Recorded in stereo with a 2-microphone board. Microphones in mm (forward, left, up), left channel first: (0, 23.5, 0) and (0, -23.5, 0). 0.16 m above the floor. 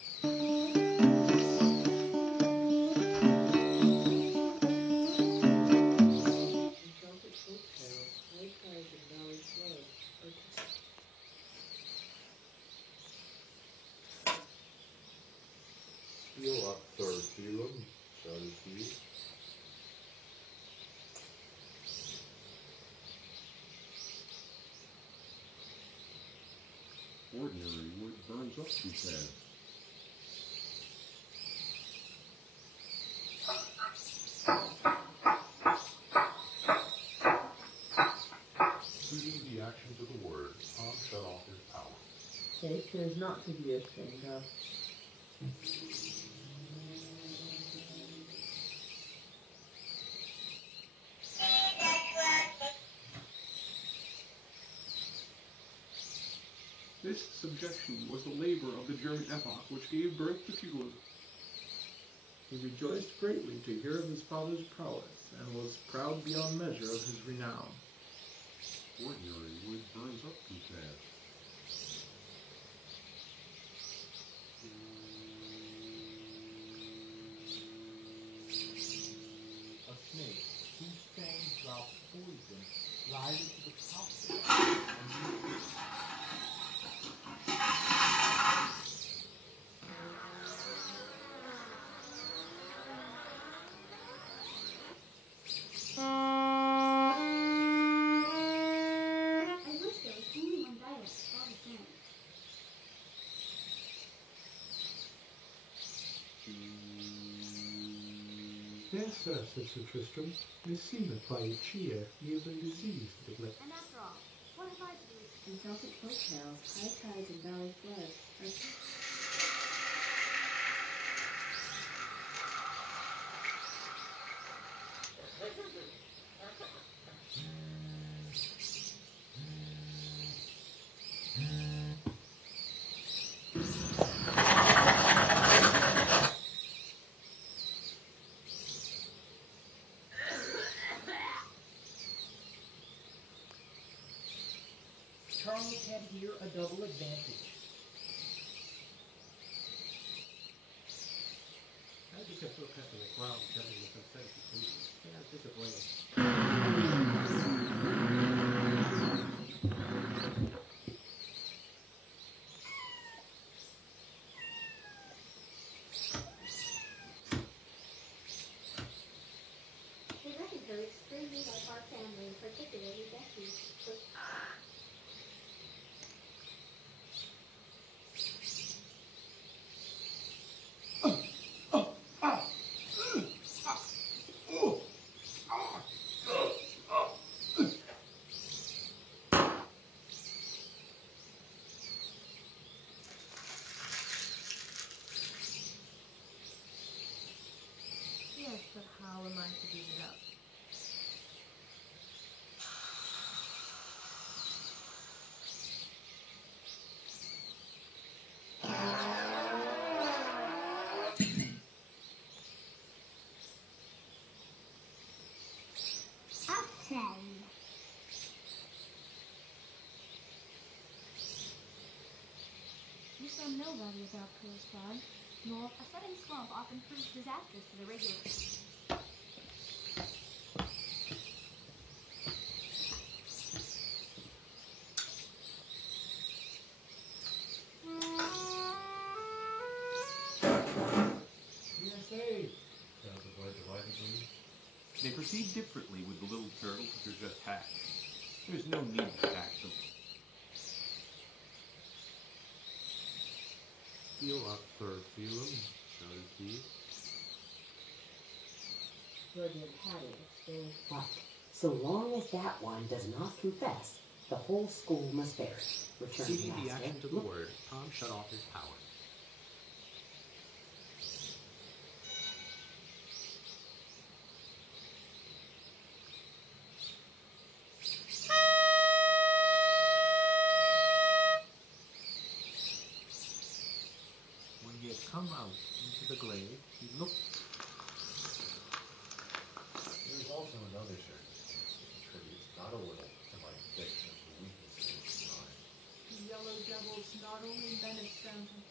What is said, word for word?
Feel up third, feel them, try to feel. Ordinary wood burns up too fast. Suiting the action to the word, Tom shut off his power. Take is not to be ashamed of. This subjection was the labor of the German epoch which gave birth to feudalism. He rejoiced greatly to hear of his father's prowess, and was proud beyond measure of his renown. Ordinary wood burns up too fast. A snake, whose fangs drop poison, rises to the top of the ladder and uses Yes, sir, said Sir Tristram, meseemeth by your cheer ye have been diseased with it. And after all, what have I to do with in Celtic folk tales, high tides and valley floods are Charles had here a double advantage. I became so accustomed to the crowd jumping with some sense between them. Yeah, it's disappointing. They reckon her extremely like our family, particularly Becky. So she Yes, but how am I to beat it up? Awesome. You saw nobody about Coast Bog. Nor a sudden slump often proves disastrous to the regular. We are saved, shouted the boy delightedly. They proceed differently with the little turtles which are just hatched. There's no need to hatch them. Feel up, third Phelum, shouted he. Georgie and Patty exchanged. But so long as that one does not confess, the whole school must bear it. Returned Suiting the, the action to the Look. word, Tom shut off his power. When he had come out into the glade, he looked. There is also another circumstance that contributes not a little to my conviction of the weakness of English mind. The yellow devils not only menace them,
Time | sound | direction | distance
0.2 | a guitar | 10° right (ahead or behind) | 0.8 m
6.8 | a woman speaking | 35° right (ahead or behind) | 2.5 m
10.6 | a squeak | 65° left (ahead or behind) | 2.0 m
16.2 | a man speaking | 65° left (ahead or behind) | 4 m
21.1 | a finger snap | 70° left (ahead or behind) | 4.5 m
27.3 | a man speaking | 35° left (ahead or behind) | 1.5 m
33.5 | hammering | 65° left (ahead or behind) | 3 m
39.0 | a man speaking | 20° left (ahead or behind) | 4.5 m
42.6 | a woman speaking | 50° left (ahead or behind) | 2.5 m
45.4 | a microwave | 35° left (ahead or behind) | 4 m
51.4 | singing | 55° left (ahead or behind) | 2.5 m
52.8 | a microwave | 55° right (ahead or behind) | 1.6 m
57.0 | a man speaking | 30° left (ahead or behind) | 1.4 m
62.5 | a man speaking | 30° right (ahead or behind) | 1.8 m
69.0 | a man speaking | 25° left (ahead or behind) | 1.6 m
74.6 | singing | 80° left | 5 m
79.9 | a man speaking | 65° left (ahead or behind) | 2.5 m
84.3 | dishes clattering | 20° left (ahead or behind) | 1.1 m
89.8 | a zipper | 45° left (ahead or behind) | 1.0 m
96.0 | a violin | 75° left (ahead or behind) | 2.5 m
99.6 | a woman speaking | 45° right (ahead or behind) | 1.8 m
106.5 | singing | 55° left (ahead or behind) | 1.9 m
108.9 | a man speaking | 15° right (ahead or behind) | 1.4 m
113.6 | a woman speaking | 30° right (ahead or behind) | 1.2 m
115.5 | a woman speaking | 35° right (ahead or behind) | 2 m
118.6 | frying | 5° left (ahead or behind) | 3 m
125.2 | laughter | 35° left (ahead or behind) | 3 m
127.3 | a phone buzzing | 15° right (ahead or behind) | 0.6 m
132.1 | a thud | 10° right (ahead or behind) | 0.7 m
133.6 | writing | 35° left (ahead or behind) | 0.8 m
140.1 | a cough | 25° right (ahead or behind) | 2.5 m
145.4 | a man speaking | 45° left (ahead or behind) | 3 m
152.1 | a man speaking | centre (ahead or behind) | 1.8 m
156.2 | a drill | 30° right (ahead or behind) | 1.2 m
162.6 | a cat meowing | 70° left (ahead or behind) | 0.9 m
166.1 | an alarm clock | 5° left (ahead or behind) | 0.8 m
170.2 | a woman speaking | 70° left (ahead or behind) | 4.5 m
174.2 | breathing | 20° left (ahead or behind) | 0.9 m
176.0 | a finger snap | 5° right (ahead or behind) | 2.5 m
181.0 | a shout | 25° right (ahead or behind) | 1.2 m
187.8 | tearing paper | 10° left (ahead or behind) | 3.5 m
189.3 | an explosion | 50° right (ahead or behind) | 0.7 m
193.0 | crumpling | 5° left (ahead or behind) | 2 m
198.4 | a woman speaking | centre (ahead or behind) | 1.3 m
202.6 | a hiss | 20° left (ahead or behind) | 1.2 m
208.6 | a zipper | 70° left (ahead or behind) | 4.5 m
211.2 | a clunk | 40° left (ahead or behind) | 0.6 m
216.5 | a child speaking | 10° right (ahead or behind) | 0.7 m
223.2 | a woman speaking | 20° left (ahead or behind) | 1.1 m
225.8 | a woman speaking | 20° left (ahead or behind) | 1.2 m
228.2 | footsteps | 10° right (ahead or behind) | 2.5 m
235.0 | a pop | 35° left (ahead or behind) | 2.5 m
237.8 | a flute | centre (ahead or behind) | 0.8 m
240.4 | a rattle | 55° left (ahead or behind) | 2.5 m
241.8 | a man speaking | 25° left (ahead or behind) | 3 m
245.0 | a man speaking | 15° left (ahead or behind) | 1.0 m
248.7 | knocking | 50° right (ahead or behind) | 1.1 m
254.0 | a man speaking | 30° right (ahead or behind) | 1.1 m
259.3 | a woman speaking | 35° left (ahead or behind) | 4 m
260.9 | a woman speaking | 70° left (ahead or behind) | 4.5 m
266.2 | a man speaking | 5° right (ahead or behind) | 1.2 m
272.0 | a bell | 65° left (ahead or behind) | 3.5 m
278.3 | a trumpet | 35° right (ahead or behind) | 0.6 m
284.6 | a man speaking | 20° left (ahead or behind) | 1.1 m
287.3 | frying | 15° left (ahead or behind) | 1.3 m
290.1 | a man speaking | 70° left (ahead or behind) | 4.5 m
296.1 | a woman speaking | 15° left (ahead or behind) | 2.0 m